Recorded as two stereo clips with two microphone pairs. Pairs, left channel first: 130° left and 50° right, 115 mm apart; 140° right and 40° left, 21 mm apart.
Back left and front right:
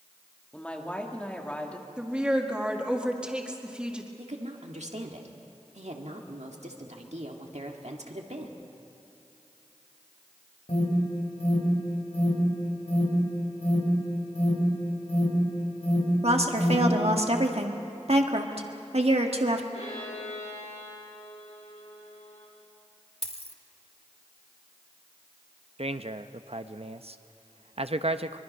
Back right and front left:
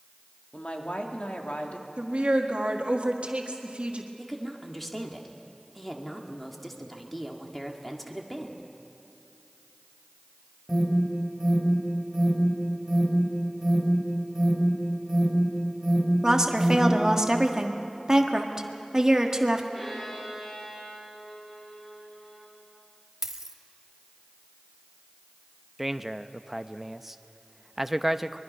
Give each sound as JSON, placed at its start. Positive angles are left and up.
{"t": 0.5, "sound": "a woman speaking", "azimuth_deg": -150, "distance_m": 2.0}
{"t": 2.0, "sound": "a woman speaking", "azimuth_deg": 35, "distance_m": 1.9}
{"t": 4.2, "sound": "a woman speaking", "azimuth_deg": -60, "distance_m": 1.9}
{"t": 10.7, "sound": "an alarm", "azimuth_deg": 110, "distance_m": 3.5}
{"t": 16.2, "sound": "a woman speaking", "azimuth_deg": -25, "distance_m": 1.5}
{"t": 19.7, "sound": "a violin", "azimuth_deg": 150, "distance_m": 7.5}
{"t": 23.2, "sound": "a dropped coin", "azimuth_deg": 105, "distance_m": 1.2}
{"t": 25.8, "sound": "a man speaking", "azimuth_deg": -40, "distance_m": 0.6}